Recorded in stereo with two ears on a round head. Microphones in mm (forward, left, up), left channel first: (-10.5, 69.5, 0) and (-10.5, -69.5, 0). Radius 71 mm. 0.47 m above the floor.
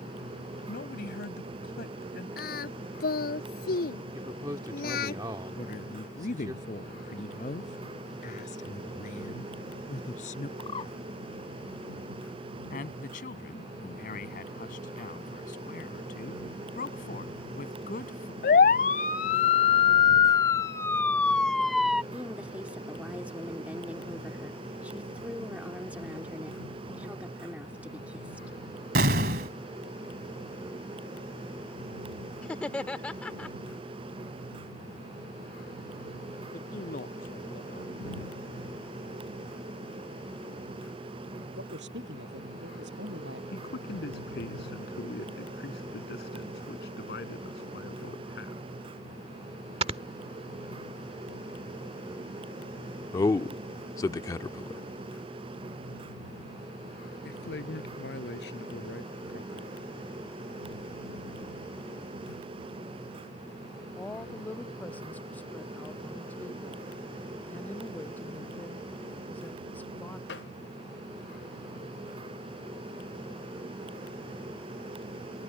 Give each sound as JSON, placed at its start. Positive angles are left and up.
{"t": 0.7, "sound": "a woman speaking", "side_deg": 70}
{"t": 2.4, "sound": "singing", "side_deg": 70}
{"t": 4.2, "sound": "a man speaking", "side_deg": -25}
{"t": 5.5, "sound": "a woman speaking", "side_deg": 50}
{"t": 10.6, "sound": "a bird", "side_deg": 30}
{"t": 12.7, "sound": "a man speaking", "side_deg": 55}
{"t": 18.4, "sound": "a siren", "side_deg": 65}
{"t": 22.1, "sound": "a woman speaking", "side_deg": -10}
{"t": 28.9, "sound": "an explosion", "side_deg": -70}
{"t": 32.4, "sound": "laughter", "side_deg": 10}
{"t": 36.5, "sound": "a man speaking", "side_deg": 55}
{"t": 41.6, "sound": "a man speaking", "side_deg": -80}
{"t": 43.5, "sound": "a man speaking", "side_deg": 80}
{"t": 49.8, "sound": "snoring", "side_deg": -40}
{"t": 53.1, "sound": "a man speaking", "side_deg": 20}
{"t": 57.2, "sound": "a man speaking", "side_deg": 80}
{"t": 64.0, "sound": "a woman speaking", "side_deg": 10}
{"t": 70.3, "sound": "a gunshot", "side_deg": 85}